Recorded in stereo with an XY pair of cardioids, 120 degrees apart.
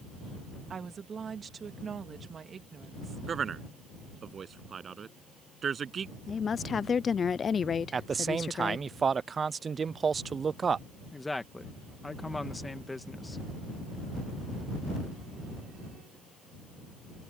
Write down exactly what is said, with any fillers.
I was obliged to acknowledge my ignorance. Governor, a voice replied out of it. There's a geek. They must have their dinner at any rate. At the same time, he fought a constant impulse to look up. Exactly. I come on the same business.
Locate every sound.
0.7 s a woman speaking: 35° right
3.3 s a man speaking: 35° right
6.3 s a woman speaking: 35° left
7.9 s a man speaking: 30° right
11.1 s a woman speaking: 10° left